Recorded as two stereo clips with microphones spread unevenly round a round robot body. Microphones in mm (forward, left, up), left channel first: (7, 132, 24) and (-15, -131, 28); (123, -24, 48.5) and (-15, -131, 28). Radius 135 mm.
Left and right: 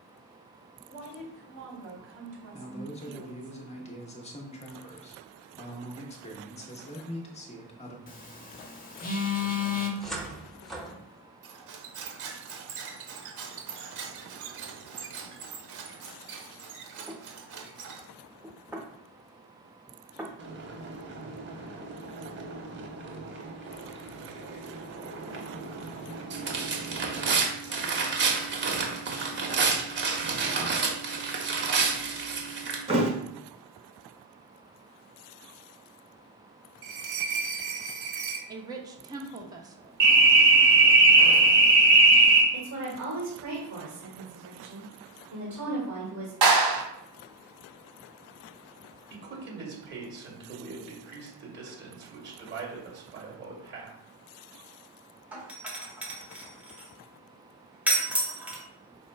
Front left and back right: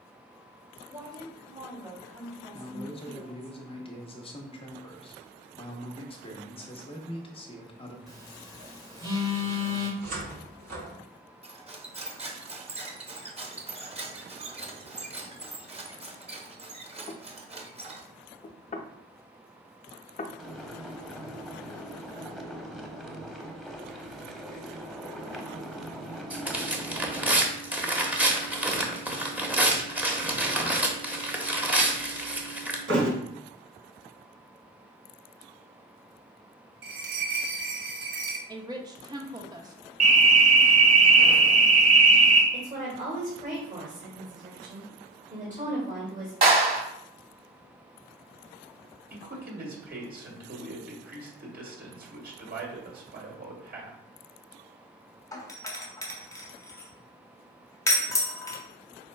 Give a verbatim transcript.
Why did Colombo come to us? Um, those are the views and ideas of some travelers. While my experience has led me to see it otherwise. A rich temple festival. It's what I've always prayed for, said Missus Urchin, in the tone of one who is... He quickened his pace until we had decreased the distance which divided us by a low path.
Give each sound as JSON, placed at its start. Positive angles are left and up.
{"t": 0.9, "sound": "a woman speaking", "azimuth_deg": -90, "distance_m": 1.4}
{"t": 2.5, "sound": "a man speaking", "azimuth_deg": 65, "distance_m": 0.8}
{"t": 8.1, "sound": "a phone buzzing", "azimuth_deg": 145, "distance_m": 0.8}
{"t": 10.0, "sound": "a cupboard door", "azimuth_deg": 175, "distance_m": 0.7}
{"t": 11.4, "sound": "cutlery clinking", "azimuth_deg": -90, "distance_m": 1.1}
{"t": 17.1, "sound": "knocking", "azimuth_deg": -15, "distance_m": 0.7}
{"t": 20.4, "sound": "boiling", "azimuth_deg": -55, "distance_m": 1.0}
{"t": 26.3, "sound": "tearing paper", "azimuth_deg": -70, "distance_m": 1.1}
{"t": 32.9, "sound": "a thud", "azimuth_deg": -165, "distance_m": 1.1}
{"t": 36.8, "sound": "a bell", "azimuth_deg": -140, "distance_m": 1.0}
{"t": 38.5, "sound": "a woman speaking", "azimuth_deg": -160, "distance_m": 0.8}
{"t": 40.0, "sound": "an alarm", "azimuth_deg": -160, "distance_m": 1.4}
{"t": 42.5, "sound": "a woman speaking", "azimuth_deg": -110, "distance_m": 1.8}
{"t": 46.4, "sound": "a clap", "azimuth_deg": -110, "distance_m": 2.5}
{"t": 49.1, "sound": "a man speaking", "azimuth_deg": -140, "distance_m": 1.9}
{"t": 55.3, "sound": "a doorbell", "azimuth_deg": -20, "distance_m": 1.2}